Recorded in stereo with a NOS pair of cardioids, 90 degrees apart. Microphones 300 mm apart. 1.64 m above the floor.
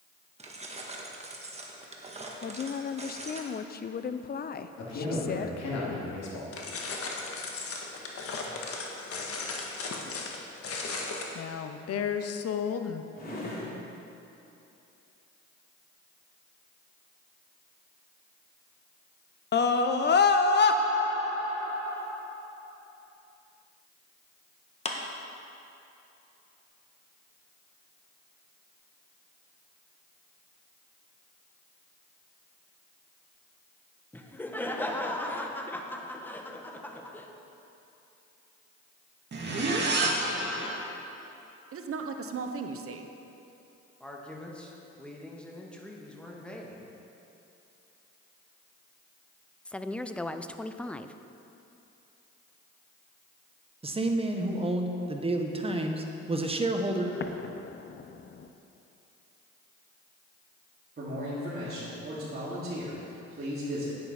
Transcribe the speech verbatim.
I do not understand what you would imply, she said. Now, there's sold. Oh! It is not like a small thing, you see. Arguments, pleadings, and entreaties were in vain. Seven years ago, I was twenty-five. The same man who owned the Daily Times was a shareholder. For more information or to volunteer, please visit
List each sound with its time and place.
0.4 s keys jangling: 25° right, 1.5 m
2.4 s a woman speaking: 35° left, 0.6 m
4.8 s a man speaking: 70° left, 2.5 m
6.5 s keys jangling: 55° left, 1.5 m
11.3 s a woman speaking: 60° left, 0.9 m
13.2 s a drawer: 30° left, 3 m
19.5 s a scream: 35° left, 1.1 m
24.9 s a clap: 25° left, 1.3 m
34.1 s laughter: 5° left, 1.3 m
39.3 s a zipper: 40° right, 1.8 m
41.7 s a woman speaking: 50° right, 1.0 m
44.0 s a man speaking: 5° left, 1.7 m
49.6 s a woman speaking: 5° left, 0.5 m
53.8 s a man speaking: 20° right, 1.0 m
57.2 s an explosion: 40° left, 0.7 m
61.0 s a man speaking: 35° right, 3 m